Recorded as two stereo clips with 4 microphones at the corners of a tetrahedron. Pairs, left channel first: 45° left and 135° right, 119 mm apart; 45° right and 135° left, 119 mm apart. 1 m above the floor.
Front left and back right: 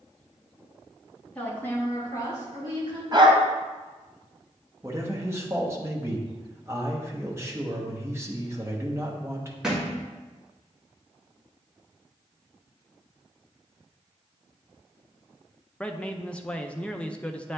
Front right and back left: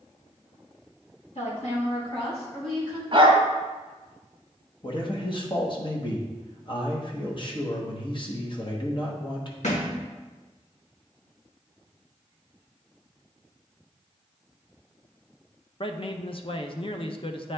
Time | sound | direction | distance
1.4 | a woman speaking | 35° right | 1.8 m
3.1 | a dog barking | 175° left | 0.8 m
4.8 | a man speaking | 75° right | 1.1 m
9.6 | a thud | 50° right | 1.2 m
15.8 | a man speaking | 35° right | 0.5 m